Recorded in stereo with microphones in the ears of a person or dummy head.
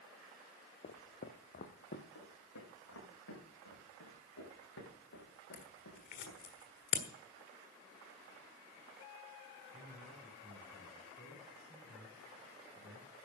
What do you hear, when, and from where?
0.8 s footsteps: 35° left (ahead or behind), 1.5 m; by 2.0 s 45° left (ahead or behind), 2 m
2.1 s footsteps: 80° left, 7 m; by 6.4 s 60° left (ahead or behind), 6 m
5.5 s scissors: 60° left (ahead or behind), 1.4 m
9.7 s a man speaking: 10° left (ahead or behind), 8.5 m